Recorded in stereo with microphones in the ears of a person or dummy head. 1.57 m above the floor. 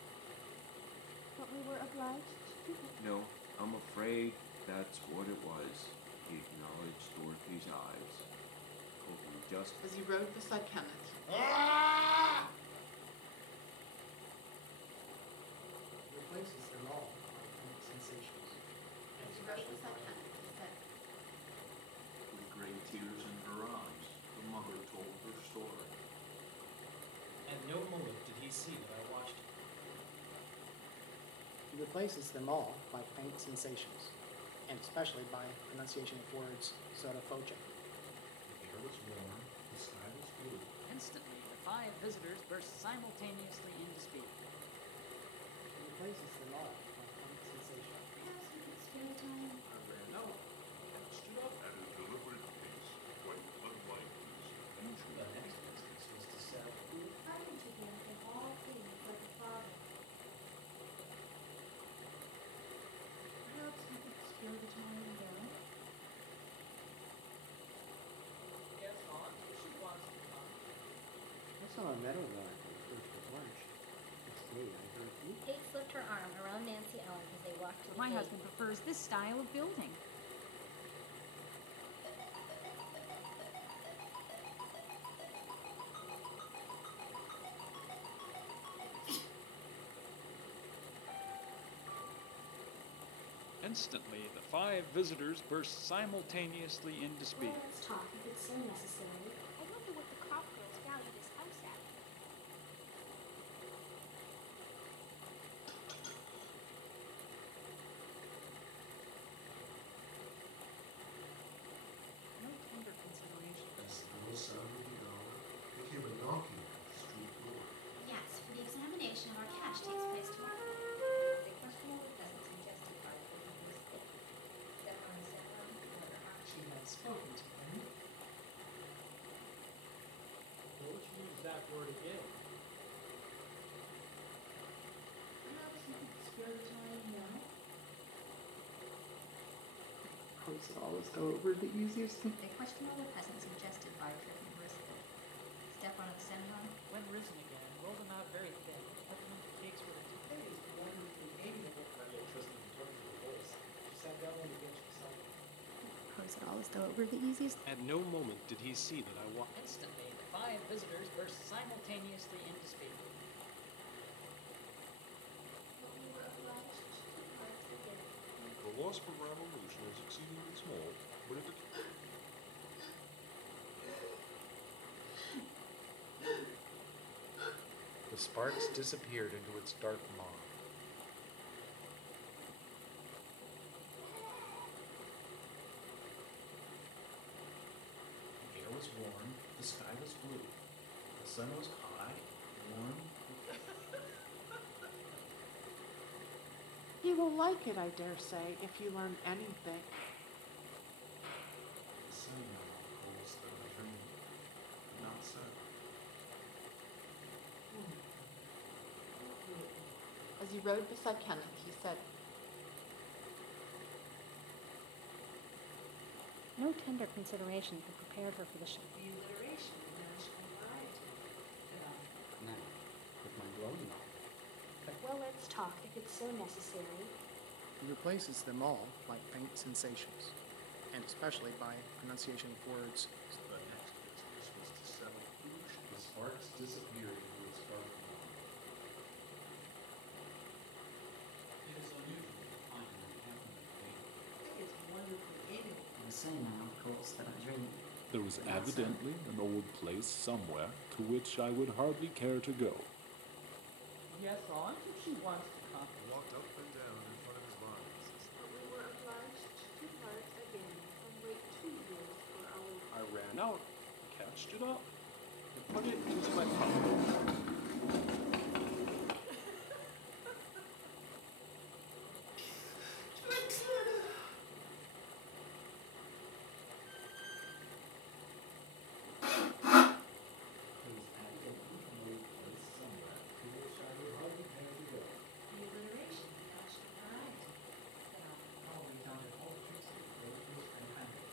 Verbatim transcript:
But we were obliged to do it. No, I'm afraid that's what it was. He acknowledged Dorothy's eyes. Hoping just as he rode beside Kenneth. Ah! Replaces them all with sensations. As he rode beside Kenneth, he said, with great tears in her eyes, the mother told her story. At no moment did he see that I watched him. He replaces them all by faint sensations, and especially by pronunciation of words sotto voce. The air was warm, the sky was blue. Instantly, the five visitors burst simultaneously into speech. He replaces them all by faint sensations. Perhaps we could spare time. I ran out. I stood up at a deliberate pace, quite unlike his usual. The next business was to settle who prior to him in all things like a father. Perhaps we could spare the time down. Yes, Aunt, she wants to come. I saw a meadowlark at the first of lunch. This day I heard you. Kate slipped her arm around Nancy Ellen as they walked to the My gate. Husband prefers this style of building. Instantly, the five visitors burst simultaneously into speech. Well, let's talk if it's so necessary. I wonder what the Croft girls value this house at. No tender consideration. As no sound of the hour, there came a knocking at the street door. Yes, for the examination of our cash takes place tomorrow. The questionable peasant suggested by the She had spoken to him. Don't use that word again. Perhaps you could spare the time now. Of course, always go over the easiest thing. The questionable peasant suggested by Triffin Briscoe. Step on the Senham. When risen again, roll them out very thin. Put them into cakes with a today is wonderfully amiable. I mean, Tristan returned to the voice. She sat down on the bench beside him. Of course, it always go over the easiest. At no moment did he see that I walked. Instantly, the five visitors burst simultaneously into speech. But we were obliged to part together. The loss for Revolution is exceedingly small, but if it... The sparks disappeared into its dark maw. Was warm, the sky was blue, the sun was high, warm. You will like it, I dare say, if you learn anything. The sun now holds the dream, not so. As he rode beside Kenneth, he said, no tender consideration had prepared her for the shock. The alliteration matched propriety. Now, with my growing up. Well, let's talk if it's so necessary. He replaces them all by faint sensations, and especially by pronunciation of words. So the next business was to settle who the sparks disappeared into its dark maw. It is unusual to find an inhabitant lady. I think it's wonderfully amiable. The same now, of course, that I dreamed. There was evidently an old place somewhere to which I would hardly care to go. Yes, Aunt, if she wants to come. He walked up and down in front of his lines. But we were obliged to part again and wait two years for our... I ran out, catched it up, and put it into my pocket.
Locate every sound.
1.4 s a woman speaking: 20° left (ahead or behind), 0.7 m
3.0 s a man speaking: 60° left (ahead or behind), 0.9 m
9.8 s a woman speaking: 80° left, 1.4 m
11.3 s a scream: 45° left (ahead or behind), 3 m
16.1 s a man speaking: 5° left (ahead or behind), 5 m
19.2 s a woman speaking: 5° right (ahead or behind), 8.5 m
22.3 s a man speaking: 15° right (ahead or behind), 4 m
27.5 s a man speaking: 40° right (ahead or behind), 2.5 m
31.7 s a man speaking: 30° left (ahead or behind), 1.4 m
38.5 s a man speaking: 10° left (ahead or behind), 10 m
40.9 s a man speaking: 65° left (ahead or behind), 1.0 m
45.8 s a man speaking: 35° right (ahead or behind), 1.3 m
48.1 s a woman speaking: 60° right (ahead or behind), 5.5 m
49.7 s a man speaking: 85° left, 1.3 m
51.6 s a man speaking: 75° left (ahead or behind), 1.7 m
55.1 s a man speaking: 60° right (ahead or behind), 9 m
57.2 s a woman speaking: 55° right (ahead or behind), 5.5 m
63.5 s a woman speaking: 45° right (ahead or behind), 3 m
68.7 s a woman speaking: 5° left (ahead or behind), 8.5 m
71.6 s a man speaking: 45° right (ahead or behind), 1.1 m
75.5 s a woman speaking: 10° right (ahead or behind), 1.7 m
77.9 s a woman speaking: 75° left (ahead or behind), 0.5 m
82.0 s a ringtone: 20° left (ahead or behind), 7 m
88.8 s a sneeze: 45° left (ahead or behind), 3 m
91.1 s a piano: 40° left (ahead or behind), 3 m
93.6 s a man speaking: 50° left (ahead or behind), 0.5 m
97.4 s a woman speaking: 25° left (ahead or behind), 5.5 m
99.6 s a woman speaking: 30° left (ahead or behind), 1.0 m
105.7 s a dropped coin: 40° left (ahead or behind), 9 m
112.4 s a woman speaking: 55° left (ahead or behind), 1.4 m
113.8 s a man speaking: 65° right (ahead or behind), 8.5 m
118.0 s a woman speaking: 55° left (ahead or behind), 4 m
119.5 s a flute: 20° right (ahead or behind), 3.5 m
121.4 s a woman speaking: 50° left (ahead or behind), 7.5 m
126.5 s a woman speaking: 60° left (ahead or behind), 6.5 m
130.8 s a woman speaking: 35° right (ahead or behind), 1.7 m
135.4 s a woman speaking: 75° right (ahead or behind), 5.5 m
140.0 s a woman speaking: 15° left (ahead or behind), 1.4 m
142.4 s a woman speaking: 70° left (ahead or behind), 2.5 m
146.9 s a man speaking: 35° right (ahead or behind), 1.5 m
150.3 s a woman speaking: 60° left (ahead or behind), 7 m
151.9 s a man speaking: centre (ahead or behind), 6.5 m
155.8 s a woman speaking: 70° right (ahead or behind), 0.6 m
157.7 s a man speaking: 55° left (ahead or behind), 0.6 m
159.6 s a man speaking: 50° left (ahead or behind), 1.5 m
165.8 s a woman speaking: 45° right (ahead or behind), 8.5 m
168.6 s a man speaking: 35° left (ahead or behind), 1.0 m
171.7 s a gasp: 35° left (ahead or behind), 2 m
178.1 s a man speaking: 15° left (ahead or behind), 1.1 m
184.0 s laughter: 10° right (ahead or behind), 7.5 m
188.4 s a man speaking: 35° left (ahead or behind), 2.5 m
193.4 s a giggle: 5° left (ahead or behind), 1.7 m
197.0 s a woman speaking: 25° left (ahead or behind), 0.8 m
199.9 s a gunshot: 60° left (ahead or behind), 5 m
201.9 s a man speaking: 80° right, 3 m
207.7 s a woman speaking: 25° left (ahead or behind), 5.5 m
210.4 s a woman speaking: 25° left (ahead or behind), 1.2 m
216.6 s a woman speaking: 35° right (ahead or behind), 0.6 m
218.9 s a woman speaking: 70° left (ahead or behind), 7 m
222.3 s a man speaking: 25° left (ahead or behind), 1.6 m
225.0 s a woman speaking: 5° right (ahead or behind), 1.5 m
227.8 s a man speaking: 65° right (ahead or behind), 0.6 m
233.5 s a man speaking: 80° right, 2 m
235.9 s a man speaking: 50° right (ahead or behind), 3 m
241.6 s a man speaking: 20° right (ahead or behind), 4.5 m
244.4 s a woman speaking: 65° left (ahead or behind), 5 m
246.0 s a man speaking: 80° left, 1.9 m
248.1 s a man speaking: 35° right (ahead or behind), 0.6 m
254.1 s a woman speaking: 45° right (ahead or behind), 0.8 m
256.0 s a man speaking: 80° right, 1.4 m
258.4 s a woman speaking: 10° right (ahead or behind), 4 m
262.9 s a man speaking: 35° left (ahead or behind), 0.6 m
265.7 s a sliding door: 55° left (ahead or behind), 1.5 m
269.2 s a giggle: 40° right (ahead or behind), 1.3 m
272.4 s a sneeze: 65° left (ahead or behind), 8.5 m
276.9 s a squeak: 5° left (ahead or behind), 1.5 m
279.2 s sawing: 70° left (ahead or behind), 0.8 m
280.8 s a man speaking: 50° right (ahead or behind), 6 m
285.5 s a woman speaking: 75° right (ahead or behind), 2.5 m
288.6 s a man speaking: 35° right (ahead or behind), 8.5 m